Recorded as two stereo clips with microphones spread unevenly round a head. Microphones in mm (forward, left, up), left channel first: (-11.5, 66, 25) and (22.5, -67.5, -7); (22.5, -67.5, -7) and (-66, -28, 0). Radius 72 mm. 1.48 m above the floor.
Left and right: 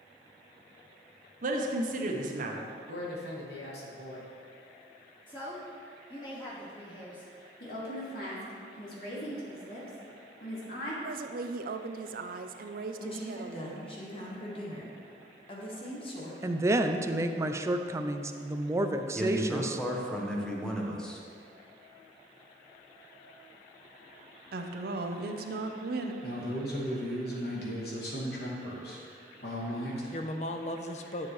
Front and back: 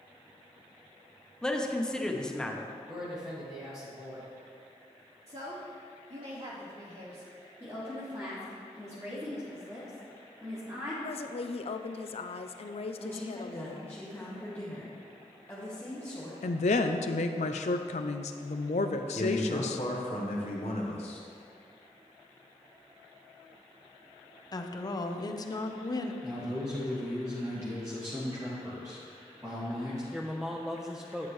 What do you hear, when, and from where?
1.4 s a man speaking: 105° right, 1.0 m
2.9 s a man speaking: 85° left, 2 m
5.3 s a woman speaking: 165° left, 3 m
7.6 s a woman speaking: 85° left, 2.5 m
11.0 s a woman speaking: 50° right, 0.6 m
13.0 s a woman speaking: 50° left, 1.8 m
16.4 s a woman speaking: 5° right, 0.5 m
19.1 s a man speaking: 15° left, 1.2 m
24.5 s a woman speaking: 75° right, 0.8 m
26.2 s a man speaking: 85° left, 2.5 m
30.1 s a woman speaking: 70° left, 0.6 m